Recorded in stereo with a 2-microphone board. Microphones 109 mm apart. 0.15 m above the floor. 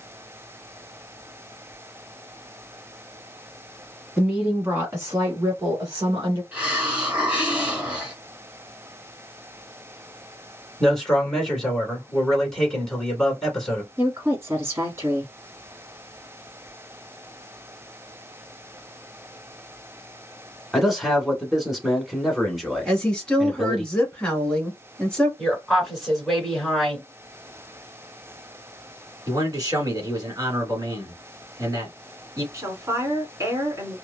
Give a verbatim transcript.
The meeting brought a slight ripple of some under... No strong measures, however, were really taken until the above episode. They were quite satisfactory. I thus have what the businessman can never enjoy. As he still heard Zip howling, and so... Your office is way behind. He wanted to show me that he was an honorable man, and that... You shall fire, air, and...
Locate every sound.
4.2 s a woman speaking: 10° right (ahead or behind), 1.1 m; by 6.4 s 45° right (ahead or behind), 1.5 m
6.5 s a hiss: 15° right (ahead or behind), 1.8 m
10.8 s a man speaking: 5° left (ahead or behind), 1.4 m
14.0 s a woman speaking: 25° right (ahead or behind), 1.5 m
20.7 s a man speaking: centre (ahead or behind), 1.1 m
22.9 s a woman speaking: 10° left (ahead or behind), 1.4 m
25.4 s a woman speaking: centre (ahead or behind), 1.7 m
29.3 s a man speaking: 35° right (ahead or behind), 1.5 m
32.5 s a woman speaking: 30° right (ahead or behind), 1.9 m